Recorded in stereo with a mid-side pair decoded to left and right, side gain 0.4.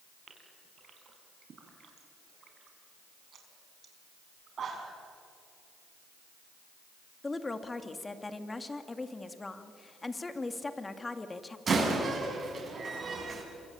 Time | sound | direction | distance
0.3 | a gasp | 55° right | 5 m
7.2 | a woman speaking | 25° left | 2.5 m
11.7 | a door slam | 45° right | 8 m